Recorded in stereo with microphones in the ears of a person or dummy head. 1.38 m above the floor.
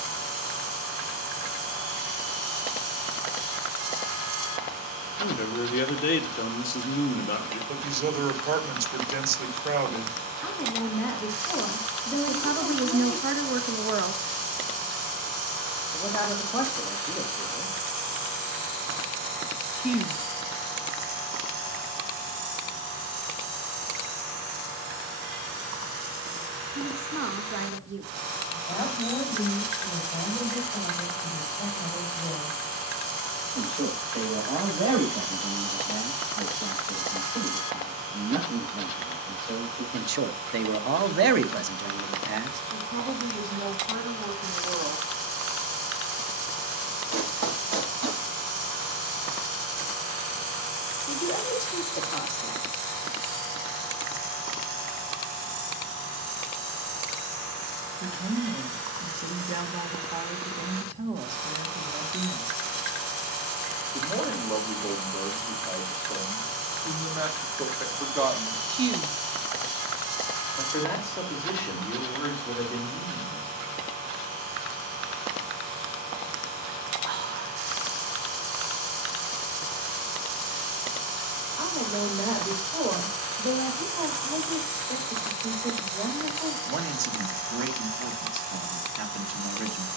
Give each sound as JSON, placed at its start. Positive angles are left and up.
{"t": 5.2, "sound": "a man speaking", "side_deg": 40, "distance_m": 1.5}
{"t": 7.7, "sound": "a man speaking", "side_deg": -50, "distance_m": 1.9}
{"t": 10.4, "sound": "a woman speaking", "side_deg": 0, "distance_m": 2.5}
{"t": 12.3, "sound": "a woman speaking", "side_deg": -60, "distance_m": 1.9}
{"t": 15.9, "sound": "a man speaking", "side_deg": 10, "distance_m": 1.9}
{"t": 19.8, "sound": "a woman speaking", "side_deg": -15, "distance_m": 1.3}
{"t": 26.8, "sound": "a woman speaking", "side_deg": -75, "distance_m": 1.9}
{"t": 28.5, "sound": "a woman speaking", "side_deg": 20, "distance_m": 5.0}
{"t": 33.5, "sound": "a man speaking", "side_deg": -45, "distance_m": 6.5}
{"t": 39.9, "sound": "a man speaking", "side_deg": -60, "distance_m": 1.1}
{"t": 42.7, "sound": "a woman speaking", "side_deg": -45, "distance_m": 2.5}
{"t": 47.1, "sound": "running footsteps", "side_deg": -60, "distance_m": 6.5}
{"t": 51.1, "sound": "a woman speaking", "side_deg": 20, "distance_m": 3.0}
{"t": 58.0, "sound": "a woman speaking", "side_deg": -40, "distance_m": 2.0}
{"t": 63.9, "sound": "a man speaking", "side_deg": -25, "distance_m": 3.0}
{"t": 68.7, "sound": "a woman speaking", "side_deg": -25, "distance_m": 0.7}
{"t": 70.6, "sound": "a man speaking", "side_deg": 5, "distance_m": 4.0}
{"t": 77.0, "sound": "whispering", "side_deg": -65, "distance_m": 0.8}
{"t": 81.6, "sound": "a woman speaking", "side_deg": -35, "distance_m": 6.0}
{"t": 86.7, "sound": "a man speaking", "side_deg": -70, "distance_m": 2.0}